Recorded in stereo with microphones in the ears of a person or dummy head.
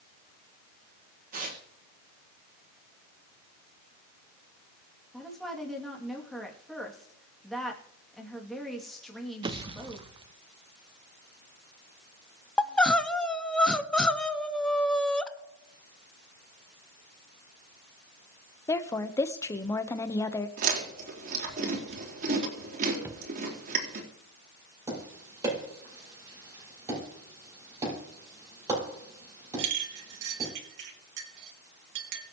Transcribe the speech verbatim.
That is why they did not know her at first. That and her very strange clothes. Therefore, this tree, more than any other,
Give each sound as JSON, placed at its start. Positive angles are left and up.
{"t": 1.3, "sound": "tearing paper", "side_deg": -45, "distance_m": 2.5}
{"t": 5.1, "sound": "a woman speaking", "side_deg": 0, "distance_m": 2.5}
{"t": 9.4, "sound": "a pop", "side_deg": -30, "distance_m": 0.8}
{"t": 12.6, "sound": "crying", "side_deg": 5, "distance_m": 0.7}
{"t": 18.7, "sound": "a woman speaking", "side_deg": 15, "distance_m": 1.0}
{"t": 20.6, "sound": "chewing", "side_deg": -50, "distance_m": 4.0}
{"t": 23.0, "sound": "a cupboard door", "side_deg": -15, "distance_m": 0.6}
{"t": 24.9, "sound": "tapping", "side_deg": -20, "distance_m": 6.5}
{"t": 29.6, "sound": "a clink", "side_deg": -65, "distance_m": 3.0}